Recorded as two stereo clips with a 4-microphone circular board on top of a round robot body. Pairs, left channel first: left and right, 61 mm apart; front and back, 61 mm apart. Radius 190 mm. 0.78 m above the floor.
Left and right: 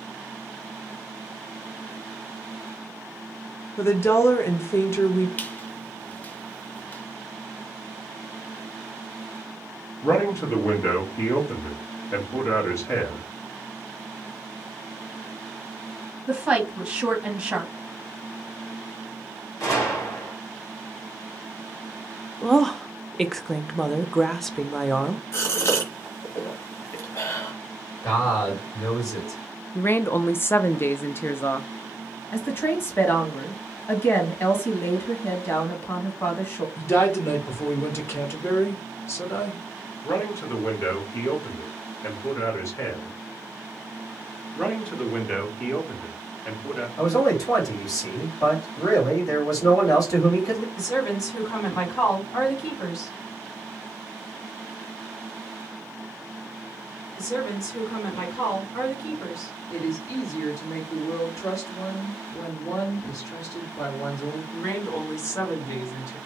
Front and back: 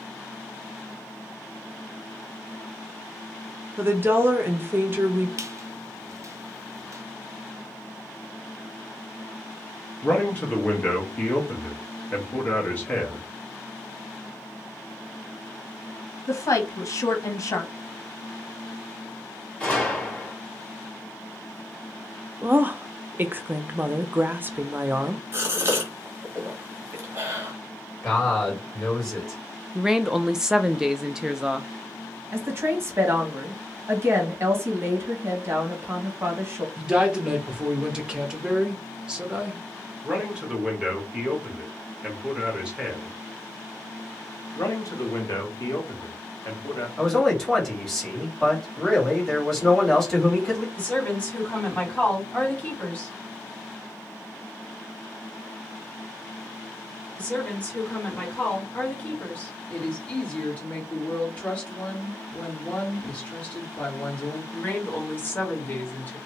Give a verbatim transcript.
For the duller and fainter, we... Running to the window, he opened it and put out his hand. The fight was short and sharp. "Oh!" exclaimed Mother, grasping my arm. God knows it. He reigned only seven days in Tirzah. As the train sped onward, again Elsie laid her head down upon her father's shoulder. "He died the night before we went to Canterbury," said I. Running to the window, he opened it and put out his hand. Running to the window, he opened it and put out... I was only twenty, you see, but really there was no one else to whom he could leave. The servants who come at my call are the keepers. The servants who come at my call are the keepers. It is easier to make the world trust one when one is trusted by one's own. He reigned only seven days into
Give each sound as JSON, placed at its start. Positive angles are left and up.
{"t": 3.8, "sound": "a woman speaking", "azimuth_deg": 130, "distance_m": 0.9}
{"t": 5.4, "sound": "a squeak", "azimuth_deg": 150, "distance_m": 0.7}
{"t": 10.0, "sound": "a man speaking", "azimuth_deg": 65, "distance_m": 1.2}
{"t": 16.3, "sound": "a woman speaking", "azimuth_deg": -15, "distance_m": 0.9}
{"t": 19.6, "sound": "a gunshot", "azimuth_deg": 70, "distance_m": 2.5}
{"t": 22.4, "sound": "a woman speaking", "azimuth_deg": 170, "distance_m": 0.7}
{"t": 25.3, "sound": "a gasp", "azimuth_deg": 135, "distance_m": 1.3}
{"t": 28.0, "sound": "a man speaking", "azimuth_deg": 75, "distance_m": 2.0}
{"t": 29.8, "sound": "a woman speaking", "azimuth_deg": 105, "distance_m": 0.5}
{"t": 32.3, "sound": "a woman speaking", "azimuth_deg": 135, "distance_m": 1.4}
{"t": 36.8, "sound": "a man speaking", "azimuth_deg": 110, "distance_m": 1.4}
{"t": 40.0, "sound": "a man speaking", "azimuth_deg": 110, "distance_m": 1.6}
{"t": 44.5, "sound": "a man speaking", "azimuth_deg": 15, "distance_m": 1.4}
{"t": 47.0, "sound": "a man speaking", "azimuth_deg": 85, "distance_m": 2.0}
{"t": 50.8, "sound": "a woman speaking", "azimuth_deg": 70, "distance_m": 2.0}
{"t": 57.2, "sound": "a woman speaking", "azimuth_deg": 70, "distance_m": 2.0}
{"t": 59.7, "sound": "a woman speaking", "azimuth_deg": 65, "distance_m": 2.0}
{"t": 64.5, "sound": "a woman speaking", "azimuth_deg": 55, "distance_m": 1.9}